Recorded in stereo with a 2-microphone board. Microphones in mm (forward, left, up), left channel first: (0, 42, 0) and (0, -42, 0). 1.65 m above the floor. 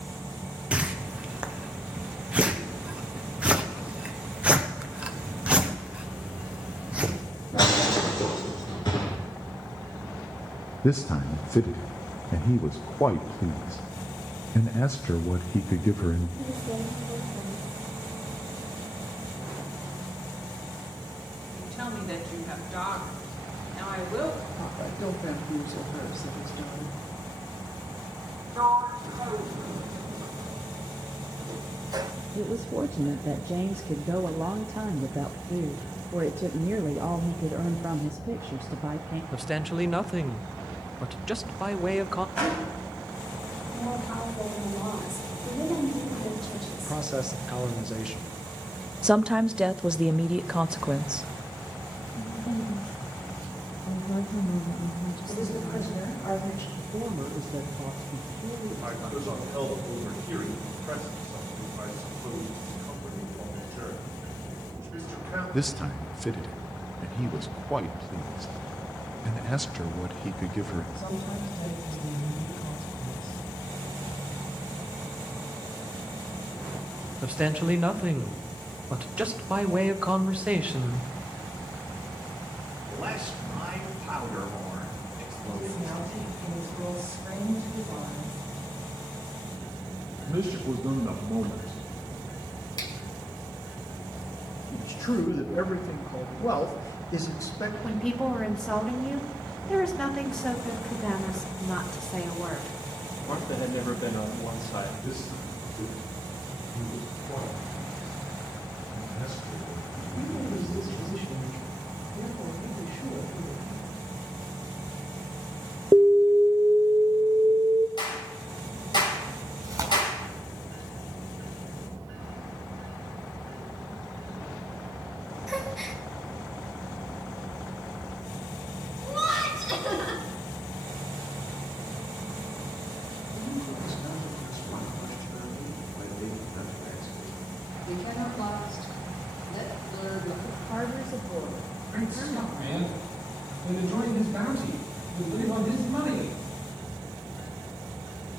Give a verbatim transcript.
This time it fitted, and he was quite pleased, and asked her what he could give her in tell me that you have daughters. Now I will. Papa, don't bamboozle her, said his daughter. It was fortunate that James could go a long time without food, for it took nearly all he could earn from his pictures to buy paint. Substantially nothing, but just by way of con- more powerful than the laws. The women who built churches. Process of colonization. Sometimes death was the immediate consequence. It is the prisoner, our rich former is that thoughts before. I could not help overhearing the presence of whom I suppose company on the journey. Mister Campbell. This time it fitted him, and he was quite pleased, and asked her what he could give her. Sometimes death is the immediate consequence. Substantially nothing, but just by way of conversation. Bless my powder horn, exploded melting and his girls sprang to his arms. Mischief was done in a moment. It's true that everything called wealth is expected. When people are insulting you, there is nothing so good for them as not to say a word. Martha had never been on one side. This time, he was quiet. And asked her, "You know this disposition, therefore you be sure of it." They cannot last. Let learn the harbors of war. Great stuff, man. And enjoying his bounty. He was living on his money.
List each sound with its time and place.
0.7 s a whoosh: 15° right (ahead or behind), 1.1 m
7.5 s breaking glass: 60° left (ahead or behind), 5 m
10.8 s a man speaking: 35° left (ahead or behind), 0.6 m
16.4 s a woman speaking: 20° right (ahead or behind), 1.4 m
21.6 s a woman speaking: 5° left (ahead or behind), 3.5 m
24.6 s a woman speaking: 40° left (ahead or behind), 2.5 m
28.6 s a sliding door: 50° right (ahead or behind), 0.9 m
32.4 s a woman speaking: 30° right (ahead or behind), 0.7 m
39.3 s a man speaking: 5° right (ahead or behind), 0.6 m
42.4 s a door slam: 15° left (ahead or behind), 8.5 m
43.7 s a woman speaking: centre (ahead or behind), 5 m
46.9 s a man speaking: 10° right (ahead or behind), 1.3 m
49.0 s a woman speaking: 10° right (ahead or behind), 0.5 m
52.2 s a woman speaking: 60° left (ahead or behind), 1.7 m
55.3 s a woman speaking: 35° left (ahead or behind), 4.5 m
56.8 s a man speaking: 45° right (ahead or behind), 1.2 m
58.8 s a man speaking: 30° right (ahead or behind), 5 m
65.5 s a man speaking: centre (ahead or behind), 0.9 m
71.0 s a woman speaking: 90° left, 8 m
77.2 s a man speaking: 15° right (ahead or behind), 1.2 m
82.9 s a man speaking: 15° right (ahead or behind), 4 m
85.4 s a woman speaking: 25° right (ahead or behind), 8 m
90.2 s a man speaking: 35° right (ahead or behind), 2 m
92.8 s a finger snap: 60° left (ahead or behind), 2 m
94.7 s a man speaking: 45° left (ahead or behind), 2 m
97.8 s a woman speaking: 5° left (ahead or behind), 2 m
103.3 s a man speaking: 50° left (ahead or behind), 2.5 m
105.0 s a man speaking: 10° left (ahead or behind), 5.5 m
110.1 s a woman speaking: 5° right (ahead or behind), 9.5 m
115.9 s an alarm: 35° right (ahead or behind), 0.6 m
118.0 s a clap: 75° left (ahead or behind), 6 m
119.6 s tearing paper: 45° right (ahead or behind), 3 m
125.5 s a gasp: 5° right (ahead or behind), 1.4 m
129.0 s laughter: centre (ahead or behind), 5 m
133.3 s a man speaking: 45° left (ahead or behind), 6 m
137.8 s a woman speaking: 90° left, 5 m
140.4 s a woman speaking: 5° left (ahead or behind), 1.9 m
141.9 s a man speaking: 25° right (ahead or behind), 9 m